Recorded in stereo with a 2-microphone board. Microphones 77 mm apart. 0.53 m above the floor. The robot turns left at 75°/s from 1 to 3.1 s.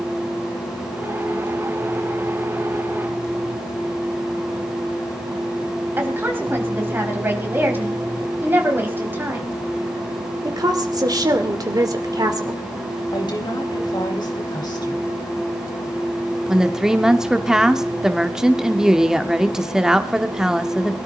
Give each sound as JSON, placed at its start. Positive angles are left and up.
{"t": 6.0, "sound": "a woman speaking", "side_deg": -25, "distance_m": 3.5}
{"t": 10.4, "sound": "a woman speaking", "side_deg": -55, "distance_m": 2.0}
{"t": 13.1, "sound": "a woman speaking", "side_deg": 70, "distance_m": 3.5}
{"t": 16.5, "sound": "a woman speaking", "side_deg": -5, "distance_m": 1.1}